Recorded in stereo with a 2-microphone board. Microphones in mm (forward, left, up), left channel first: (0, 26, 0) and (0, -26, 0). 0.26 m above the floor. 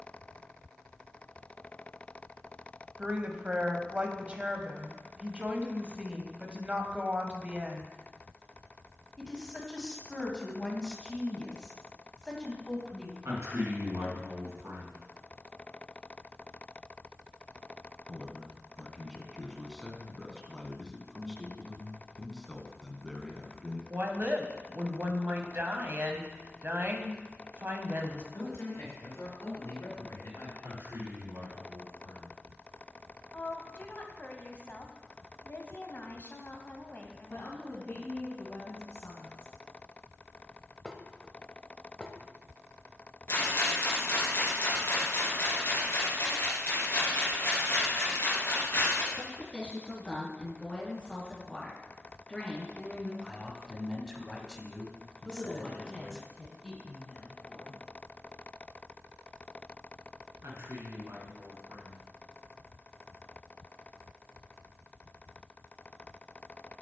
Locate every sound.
3.0 s a woman speaking: 25° right (ahead or behind), 1.1 m
9.2 s a woman speaking: 15° left (ahead or behind), 2.0 m
13.2 s a man speaking: 65° right (ahead or behind), 3 m
18.1 s a man speaking: 5° left (ahead or behind), 2.0 m
23.9 s a woman speaking: 40° right (ahead or behind), 1.2 m
28.3 s a man speaking: 70° left (ahead or behind), 4 m
30.6 s a man speaking: 70° right (ahead or behind), 4.5 m
33.3 s a woman speaking: 35° left (ahead or behind), 1.3 m
37.3 s a woman speaking: 35° left (ahead or behind), 2 m
40.9 s dishes clattering: 10° left (ahead or behind), 0.9 m
43.3 s a rattle: 55° left (ahead or behind), 3 m
49.1 s a woman speaking: 20° left (ahead or behind), 3.5 m
53.2 s a man speaking: 15° right (ahead or behind), 1.6 m
55.2 s a woman speaking: 10° right (ahead or behind), 2.5 m
60.4 s a man speaking: 60° right (ahead or behind), 2.5 m